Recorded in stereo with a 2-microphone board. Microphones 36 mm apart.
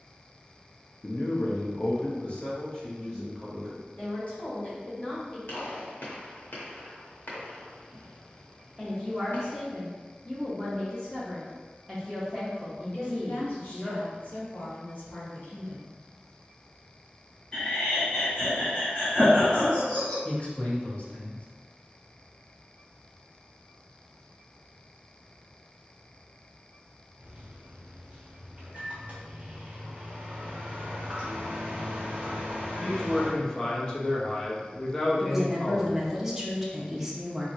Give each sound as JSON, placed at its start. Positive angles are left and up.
{"t": 1.0, "sound": "a man speaking", "side_deg": 35, "distance_m": 0.6}
{"t": 4.0, "sound": "a woman speaking", "side_deg": 45, "distance_m": 1.5}
{"t": 5.5, "sound": "a gunshot", "side_deg": 60, "distance_m": 0.7}
{"t": 8.8, "sound": "a woman speaking", "side_deg": 5, "distance_m": 0.6}
{"t": 12.9, "sound": "a woman speaking", "side_deg": 55, "distance_m": 1.0}
{"t": 17.5, "sound": "laughter", "side_deg": 35, "distance_m": 1.7}
{"t": 20.2, "sound": "a man speaking", "side_deg": 40, "distance_m": 0.7}
{"t": 27.2, "sound": "a microwave", "side_deg": -35, "distance_m": 0.9}
{"t": 32.8, "sound": "a man speaking", "side_deg": 20, "distance_m": 0.6}
{"t": 35.2, "sound": "a woman speaking", "side_deg": -10, "distance_m": 0.6}